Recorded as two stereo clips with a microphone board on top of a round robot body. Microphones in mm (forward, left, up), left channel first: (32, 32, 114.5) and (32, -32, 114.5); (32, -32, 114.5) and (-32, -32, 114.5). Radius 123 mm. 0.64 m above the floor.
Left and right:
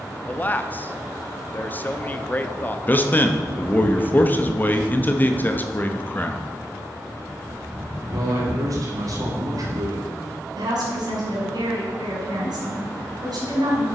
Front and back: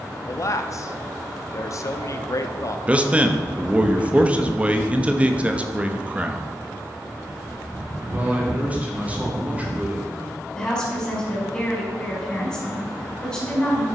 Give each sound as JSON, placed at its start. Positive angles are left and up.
{"t": 0.3, "sound": "a man speaking", "azimuth_deg": 30, "distance_m": 1.0}
{"t": 2.9, "sound": "a man speaking", "azimuth_deg": 125, "distance_m": 1.1}
{"t": 8.1, "sound": "a man speaking", "azimuth_deg": -115, "distance_m": 2.5}
{"t": 10.6, "sound": "a woman speaking", "azimuth_deg": -80, "distance_m": 5.5}